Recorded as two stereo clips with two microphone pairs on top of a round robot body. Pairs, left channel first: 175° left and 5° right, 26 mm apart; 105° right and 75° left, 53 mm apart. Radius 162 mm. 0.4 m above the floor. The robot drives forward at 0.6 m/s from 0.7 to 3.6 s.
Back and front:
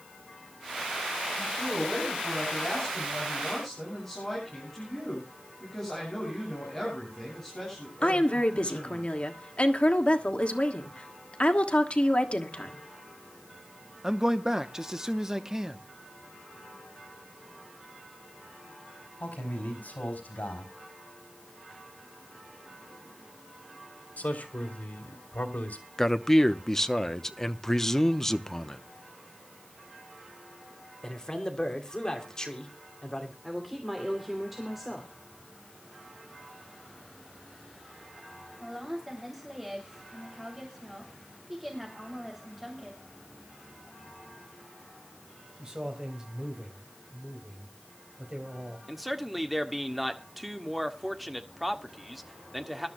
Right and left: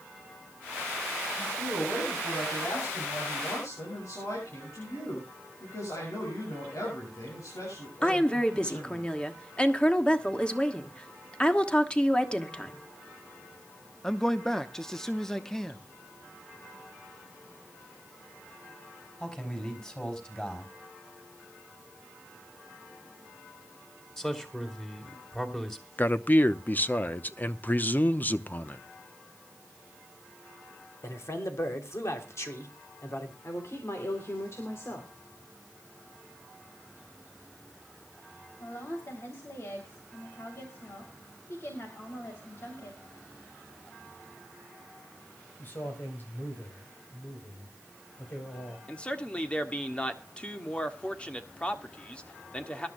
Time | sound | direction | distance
1.4 | a man speaking | 90° right | 8 m
8.0 | a woman speaking | 165° right | 1.6 m
14.0 | a man speaking | 40° right | 0.9 m
19.2 | a man speaking | 175° right | 4.5 m
24.2 | a man speaking | straight behind | 3 m
26.0 | a man speaking | 110° right | 0.9 m
31.0 | a man speaking | 115° right | 2.5 m
33.4 | a woman speaking | 85° right | 2.5 m
38.6 | a woman speaking | 80° right | 3 m
45.6 | a man speaking | 60° right | 3.5 m
48.9 | a man speaking | 80° right | 1.5 m